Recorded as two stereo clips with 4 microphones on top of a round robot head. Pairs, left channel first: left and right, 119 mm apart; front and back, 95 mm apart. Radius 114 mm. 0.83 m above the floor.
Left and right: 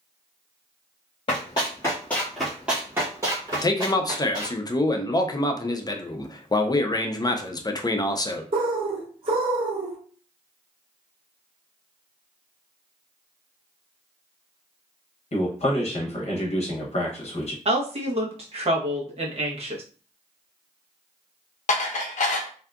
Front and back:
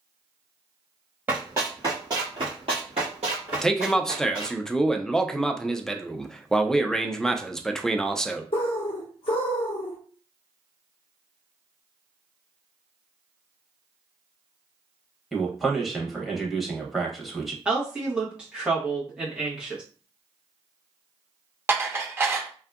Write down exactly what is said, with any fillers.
Take him upstairs, you two, and lock him up in his bedroom, while we arrange matters between ourselves. He will punish him for introducing a practice which... Elsie looked troubled and anxious.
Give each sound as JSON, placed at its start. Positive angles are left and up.
{"t": 1.3, "sound": "running footsteps", "azimuth_deg": 115, "distance_m": 1.0}
{"t": 3.6, "sound": "a man speaking", "azimuth_deg": 80, "distance_m": 0.5}
{"t": 8.5, "sound": "a bird", "azimuth_deg": -40, "distance_m": 0.5}
{"t": 15.3, "sound": "a man speaking", "azimuth_deg": 90, "distance_m": 0.9}
{"t": 17.6, "sound": "a woman speaking", "azimuth_deg": -105, "distance_m": 1.0}
{"t": 21.7, "sound": "dishes clattering", "azimuth_deg": 110, "distance_m": 0.6}